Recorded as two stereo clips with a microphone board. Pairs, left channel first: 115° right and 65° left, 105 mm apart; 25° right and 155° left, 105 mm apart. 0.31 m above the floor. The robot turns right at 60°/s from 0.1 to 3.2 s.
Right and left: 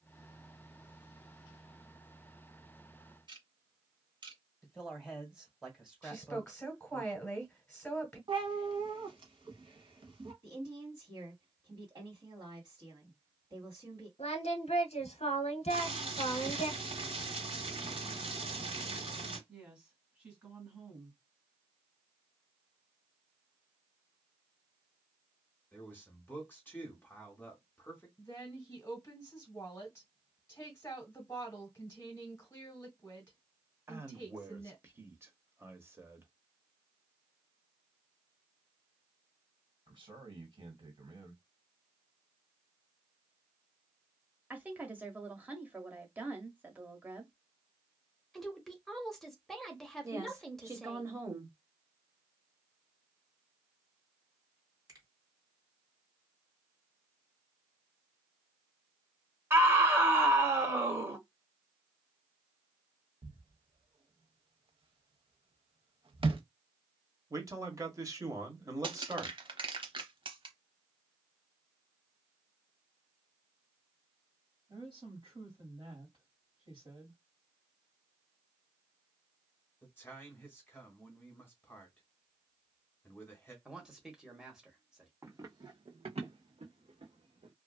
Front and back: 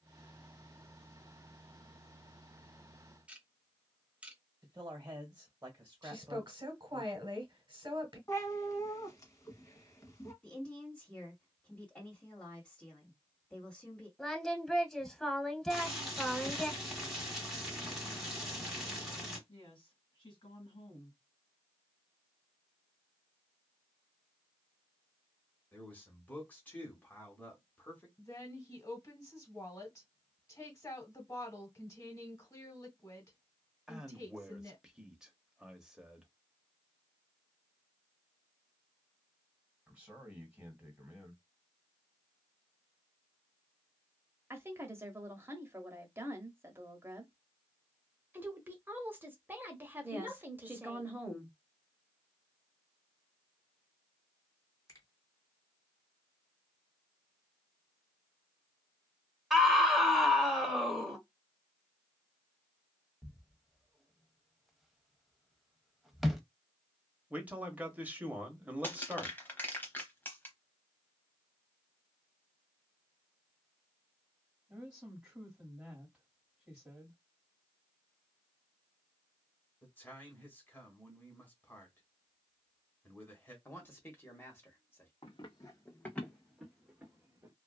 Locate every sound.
3.3 s ticking: 80° left, 0.7 m
4.6 s a man speaking: 160° left, 1.4 m
6.0 s a woman speaking: 175° left, 1.3 m
8.3 s a cat meowing: 35° left, 0.9 m
10.4 s a woman speaking: 50° left, 1.8 m
14.2 s singing: 110° right, 0.6 m
15.7 s boiling: 70° left, 1.4 m
19.5 s a woman speaking: 5° right, 1.6 m
25.7 s a man speaking: 70° right, 1.6 m
28.2 s a woman speaking: 60° right, 1.4 m
33.9 s a man speaking: 80° left, 0.9 m
39.9 s a man speaking: 80° left, 2.0 m
44.5 s a woman speaking: 125° left, 0.9 m
48.3 s a woman speaking: 165° left, 0.9 m
50.0 s a woman speaking: 100° left, 1.1 m
54.9 s a finger snap: 25° left, 2 m
59.5 s a scream: 65° left, 1.0 m
63.2 s a thud: 70° left, 0.6 m
67.3 s a man speaking: 90° left, 1.0 m
68.8 s crushing: 45° left, 0.8 m
74.7 s a woman speaking: 85° left, 1.8 m
79.8 s a man speaking: 70° right, 1.5 m
83.7 s a man speaking: 10° right, 1.1 m
85.2 s running footsteps: 5° left, 0.8 m; by 87.5 s 85° left, 1.5 m